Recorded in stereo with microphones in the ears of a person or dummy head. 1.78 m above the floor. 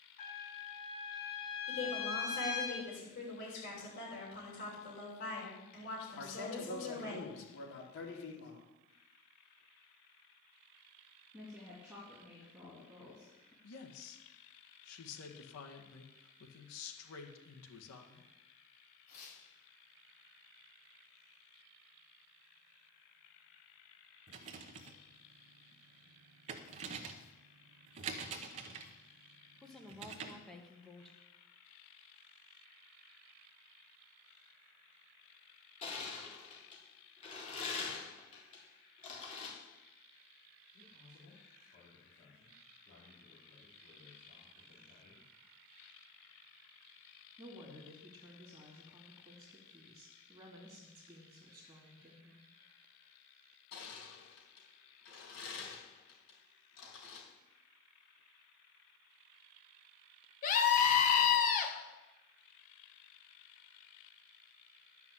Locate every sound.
0.2 s a trumpet: 40° left (ahead or behind), 2.5 m
1.7 s a woman speaking: 45° left (ahead or behind), 7 m
6.1 s a man speaking: 70° left (ahead or behind), 3.5 m
11.3 s a woman speaking: 5° right (ahead or behind), 3.5 m
13.6 s a woman speaking: 80° left, 2 m
19.1 s tearing paper: 40° left (ahead or behind), 8 m
24.3 s a rattle: 40° right (ahead or behind), 0.8 m
29.6 s a woman speaking: centre (ahead or behind), 1.8 m
35.8 s crushing: 30° left (ahead or behind), 3.5 m
40.7 s a man speaking: 55° left (ahead or behind), 4 m
47.4 s a woman speaking: 20° right (ahead or behind), 2.5 m
53.7 s crushing: 60° left (ahead or behind), 5 m
60.4 s a scream: 40° left (ahead or behind), 2.5 m